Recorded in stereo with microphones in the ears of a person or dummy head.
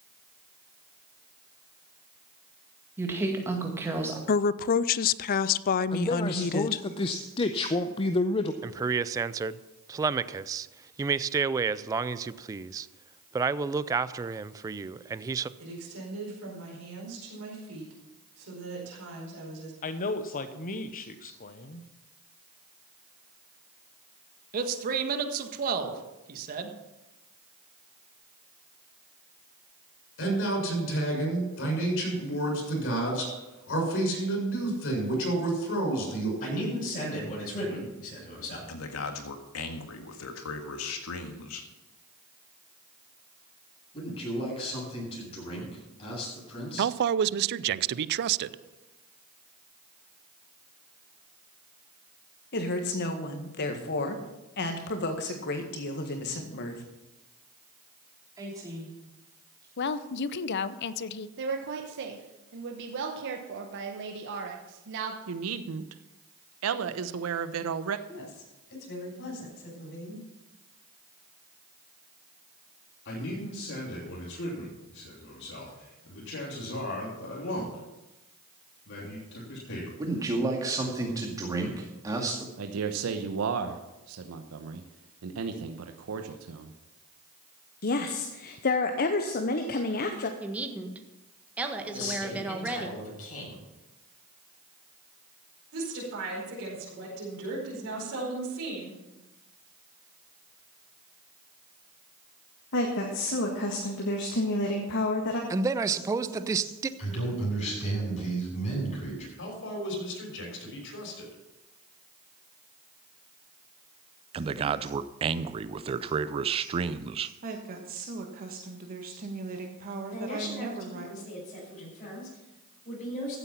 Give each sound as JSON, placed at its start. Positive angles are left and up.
{"t": 3.0, "sound": "a woman speaking", "side_deg": -15, "distance_m": 1.9}
{"t": 4.3, "sound": "a woman speaking", "side_deg": 50, "distance_m": 0.6}
{"t": 5.9, "sound": "a man speaking", "side_deg": 30, "distance_m": 0.6}
{"t": 8.6, "sound": "a man speaking", "side_deg": -20, "distance_m": 0.5}
{"t": 15.6, "sound": "a woman speaking", "side_deg": -80, "distance_m": 4.5}
{"t": 19.8, "sound": "a man speaking", "side_deg": 40, "distance_m": 1.0}
{"t": 24.5, "sound": "a man speaking", "side_deg": -50, "distance_m": 1.6}
{"t": 30.2, "sound": "a man speaking", "side_deg": 75, "distance_m": 6.5}
{"t": 36.4, "sound": "a man speaking", "side_deg": 50, "distance_m": 8.0}
{"t": 38.7, "sound": "a man speaking", "side_deg": 80, "distance_m": 1.8}
{"t": 43.9, "sound": "a man speaking", "side_deg": 30, "distance_m": 8.5}
{"t": 46.8, "sound": "a man speaking", "side_deg": -60, "distance_m": 0.5}
{"t": 52.5, "sound": "a woman speaking", "side_deg": 55, "distance_m": 1.8}
{"t": 58.4, "sound": "a woman speaking", "side_deg": -20, "distance_m": 3.5}
{"t": 59.8, "sound": "a woman speaking", "side_deg": 60, "distance_m": 0.8}
{"t": 61.4, "sound": "a woman speaking", "side_deg": -70, "distance_m": 1.3}
{"t": 65.3, "sound": "a woman speaking", "side_deg": -80, "distance_m": 0.9}
{"t": 68.1, "sound": "a woman speaking", "side_deg": 65, "distance_m": 8.0}
{"t": 73.0, "sound": "a man speaking", "side_deg": 65, "distance_m": 3.0}
{"t": 80.0, "sound": "a man speaking", "side_deg": -20, "distance_m": 2.0}
{"t": 82.6, "sound": "a man speaking", "side_deg": -75, "distance_m": 1.0}
{"t": 87.8, "sound": "a woman speaking", "side_deg": 45, "distance_m": 0.8}
{"t": 90.4, "sound": "a woman speaking", "side_deg": -5, "distance_m": 1.5}
{"t": 91.9, "sound": "a man speaking", "side_deg": 45, "distance_m": 8.0}
{"t": 95.7, "sound": "a woman speaking", "side_deg": -60, "distance_m": 5.0}
{"t": 102.7, "sound": "a woman speaking", "side_deg": 65, "distance_m": 1.6}
{"t": 105.5, "sound": "a man speaking", "side_deg": -15, "distance_m": 0.8}
{"t": 107.0, "sound": "a man speaking", "side_deg": 40, "distance_m": 8.5}
{"t": 109.4, "sound": "a man speaking", "side_deg": 70, "distance_m": 6.0}
{"t": 114.3, "sound": "a man speaking", "side_deg": -30, "distance_m": 0.6}
{"t": 117.4, "sound": "a woman speaking", "side_deg": -45, "distance_m": 1.6}
{"t": 120.1, "sound": "a woman speaking", "side_deg": 45, "distance_m": 6.5}